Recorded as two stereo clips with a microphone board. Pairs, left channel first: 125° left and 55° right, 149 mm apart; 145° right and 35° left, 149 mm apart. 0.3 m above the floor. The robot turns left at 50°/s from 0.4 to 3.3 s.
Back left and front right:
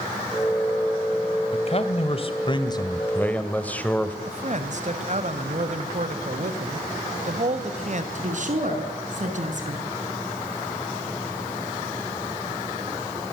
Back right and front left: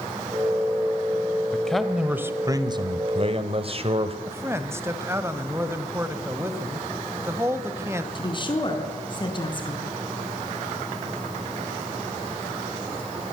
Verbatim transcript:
The cat never springs on prey unless sure. A friend stepped out on the northern portico with him to hold the cat. To be sure, said Jasper.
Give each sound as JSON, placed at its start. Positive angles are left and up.
{"t": 1.5, "sound": "a man speaking", "azimuth_deg": 140, "distance_m": 1.8}
{"t": 4.3, "sound": "a man speaking", "azimuth_deg": -35, "distance_m": 1.6}
{"t": 8.2, "sound": "a woman speaking", "azimuth_deg": -90, "distance_m": 4.5}